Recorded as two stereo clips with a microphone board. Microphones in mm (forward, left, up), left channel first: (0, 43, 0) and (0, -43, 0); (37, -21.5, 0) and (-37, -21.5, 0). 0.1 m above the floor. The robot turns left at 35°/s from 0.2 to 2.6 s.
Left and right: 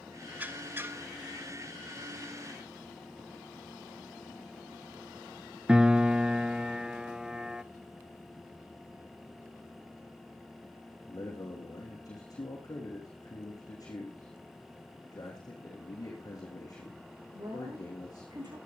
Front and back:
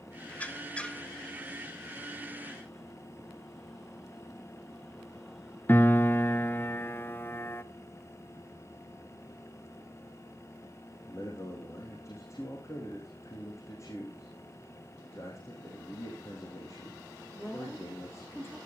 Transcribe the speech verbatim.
Two alternatives between which to choose: drastic and immediate preservation, or a game of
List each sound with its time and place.
0.3 s a squeak: 40° right, 1.0 m; by 1.1 s 65° right, 1.0 m
5.7 s a piano: 20° right, 0.6 m
11.1 s a man speaking: 40° left, 5 m
17.3 s a woman speaking: 55° right, 9 m